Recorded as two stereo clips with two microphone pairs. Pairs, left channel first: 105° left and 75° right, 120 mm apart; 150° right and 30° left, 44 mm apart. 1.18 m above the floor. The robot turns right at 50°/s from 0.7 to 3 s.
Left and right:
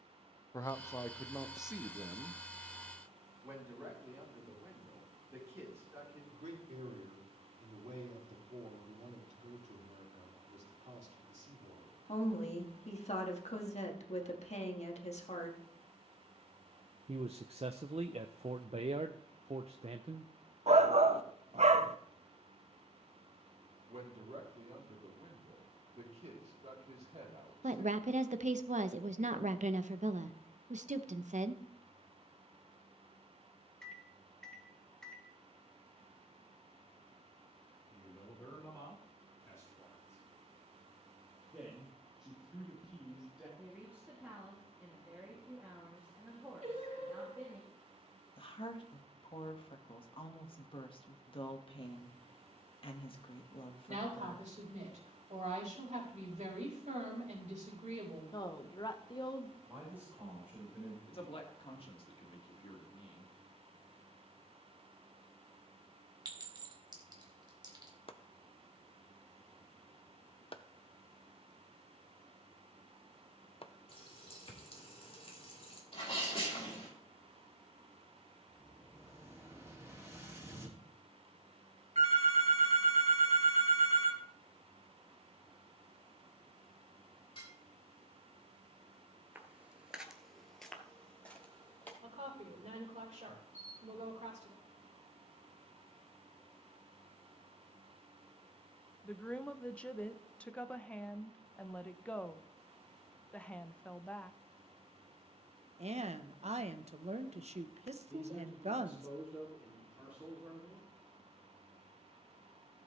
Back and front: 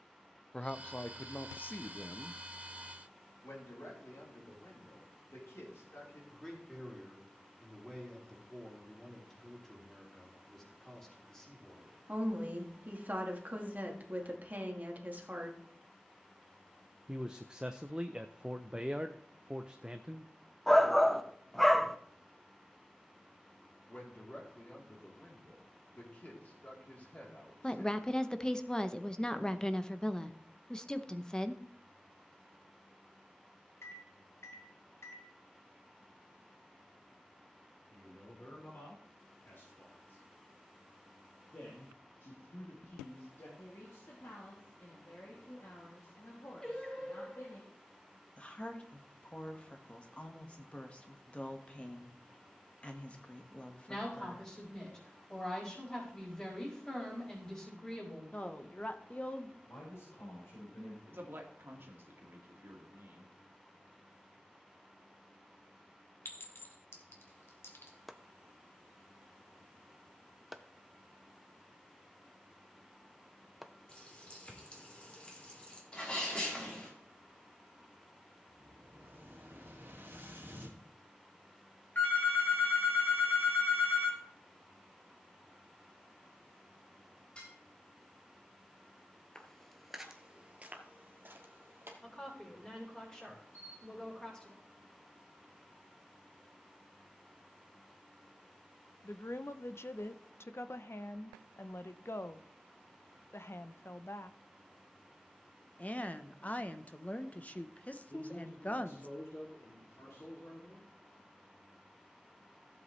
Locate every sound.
0.5 s a man speaking: 160° left, 0.5 m; by 2.4 s 115° right, 0.5 m
3.4 s a man speaking: 140° right, 4 m
6.3 s a man speaking: 70° right, 4 m
12.1 s a woman speaking: 80° left, 1.7 m
17.1 s a man speaking: 45° right, 0.5 m
20.7 s a shout: 65° right, 0.7 m
23.9 s a man speaking: 95° right, 3 m
27.6 s a woman speaking: 75° right, 0.8 m
33.8 s a microwave: 170° right, 1.4 m
37.9 s a man speaking: 170° left, 4.5 m
41.5 s a man speaking: 155° right, 2 m
43.6 s a woman speaking: 150° right, 2.5 m
46.6 s singing: 75° right, 5 m
48.4 s a woman speaking: 150° left, 1.5 m
53.9 s a woman speaking: 80° right, 5 m
58.3 s a woman speaking: 155° left, 1.0 m
59.7 s a man speaking: 150° right, 5 m
61.1 s a man speaking: 65° left, 2 m
66.2 s a clink: 125° right, 1.9 m
68.1 s chopping: 120° left, 0.7 m
73.9 s a running tap: 145° left, 2 m
75.9 s a sneeze: 145° left, 5.5 m
78.5 s an explosion: 5° right, 2.5 m
82.0 s a phone ringing: 100° right, 4 m
87.3 s dishes clattering: 150° left, 7.5 m
89.3 s footsteps: 115° right, 1.2 m; by 91.9 s 35° left, 2 m
92.0 s a woman speaking: 80° right, 4 m
93.5 s a camera shutter: 175° left, 7 m
99.0 s a woman speaking: 175° right, 0.5 m
105.8 s a woman speaking: 95° right, 0.8 m
108.1 s a man speaking: 150° right, 2.5 m